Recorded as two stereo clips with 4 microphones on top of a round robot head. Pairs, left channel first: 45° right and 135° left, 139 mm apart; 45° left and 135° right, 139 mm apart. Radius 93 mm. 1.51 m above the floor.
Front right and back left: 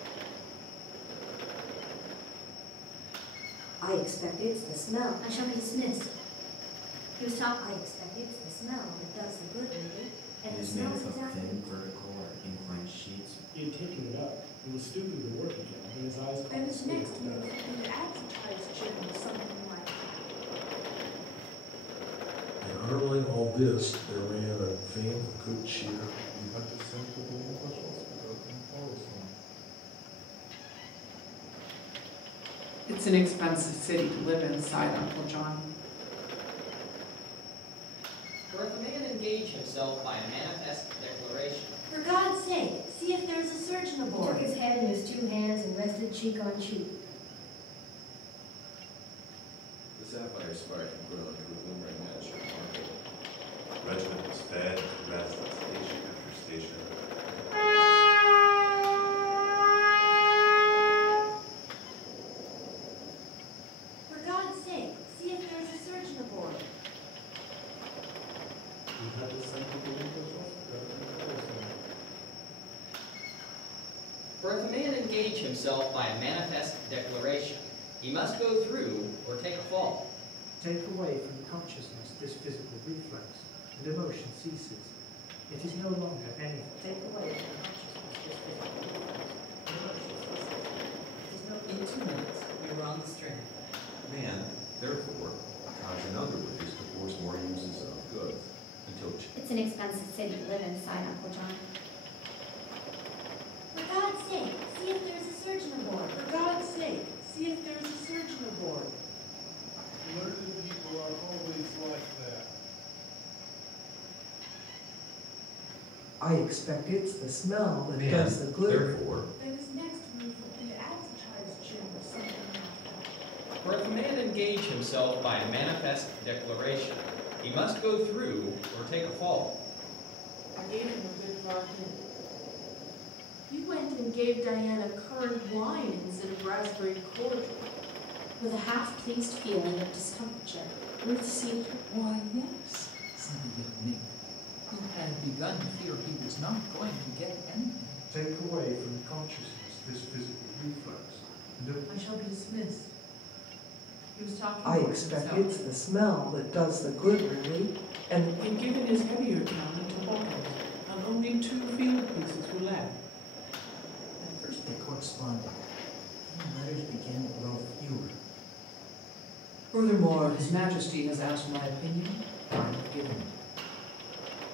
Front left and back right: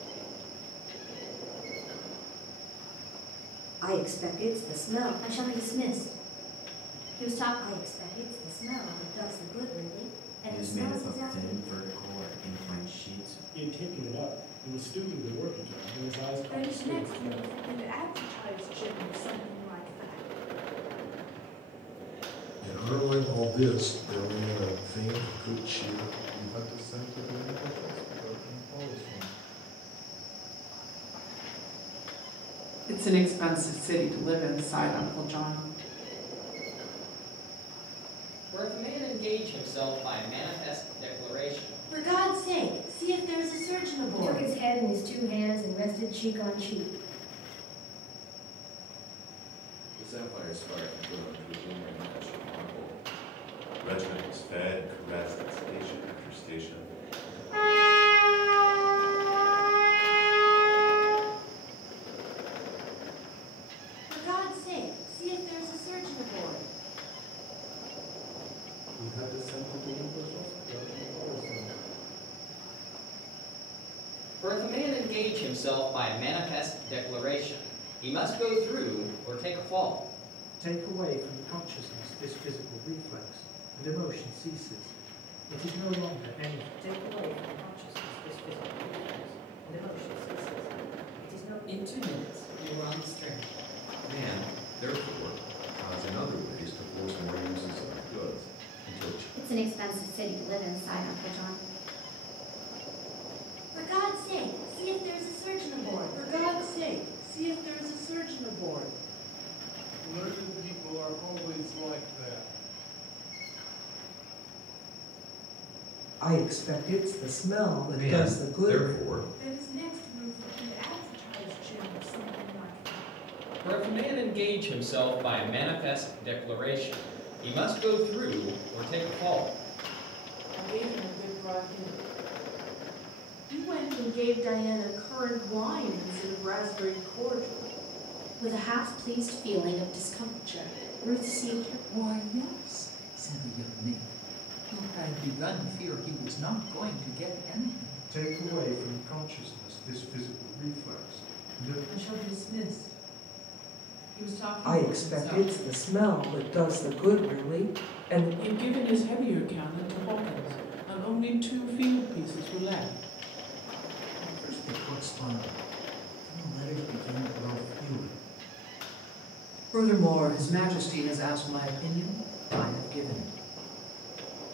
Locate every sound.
3.8 s a woman speaking: 105° right, 0.9 m
5.2 s a woman speaking: 120° left, 0.8 m
7.6 s a woman speaking: 50° left, 0.7 m
10.5 s a man speaking: 85° left, 1.7 m
13.5 s a man speaking: 90° left, 1.3 m
16.5 s a woman speaking: 55° right, 0.8 m
22.6 s a man speaking: 35° left, 0.7 m
26.3 s a man speaking: 170° left, 0.6 m
32.9 s a woman speaking: 30° right, 0.8 m
38.5 s a man speaking: 100° left, 1.0 m
41.9 s a woman speaking: 75° left, 1.7 m
44.1 s a woman speaking: 65° left, 1.6 m
50.0 s a man speaking: 60° right, 0.6 m
53.8 s a man speaking: 95° left, 1.1 m
57.5 s a trumpet: straight ahead, 1.5 m
64.1 s a woman speaking: 80° left, 1.1 m
69.0 s a man speaking: 120° left, 1.1 m
74.4 s a man speaking: 120° left, 1.1 m
80.6 s a man speaking: 115° left, 1.4 m
86.8 s a man speaking: 20° right, 0.9 m
91.7 s a man speaking: 100° left, 1.2 m
94.1 s a man speaking: 60° left, 0.8 m
99.3 s a woman speaking: 95° right, 0.7 m
103.7 s a woman speaking: 70° left, 1.2 m
106.1 s a woman speaking: 90° right, 0.8 m
110.0 s a man speaking: 75° left, 1.6 m
116.2 s a woman speaking: 50° left, 1.1 m
117.9 s a man speaking: 80° left, 1.5 m
119.4 s a woman speaking: 75° left, 1.7 m
123.6 s a man speaking: 80° right, 0.9 m
130.6 s a woman speaking: 140° left, 0.9 m
133.5 s a woman speaking: 35° right, 0.7 m
138.4 s a woman speaking: 100° right, 0.8 m
141.9 s a woman speaking: 100° right, 0.7 m
148.1 s a man speaking: 40° left, 1.2 m
151.9 s a woman speaking: 80° left, 1.7 m
154.6 s a woman speaking: 30° left, 0.7 m
158.4 s a woman speaking: 105° left, 0.6 m
164.2 s a man speaking: 20° left, 1.1 m
169.7 s a woman speaking: 70° left, 1.1 m
172.5 s a thud: 95° right, 1.1 m